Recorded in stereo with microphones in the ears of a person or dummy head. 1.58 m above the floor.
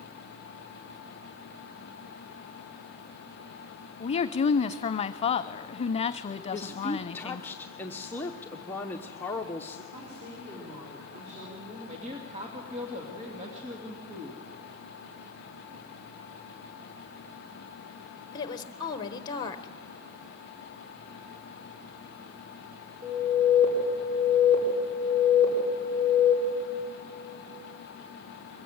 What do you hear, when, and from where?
4.0 s a woman speaking: 30° left (ahead or behind), 0.7 m
6.5 s a woman speaking: 15° left (ahead or behind), 0.8 m
9.9 s a woman speaking: 55° right (ahead or behind), 4.5 m
11.9 s a woman speaking: 40° right (ahead or behind), 2.5 m
18.3 s a woman speaking: 25° left (ahead or behind), 1.3 m
23.0 s an alarm: 85° right, 5 m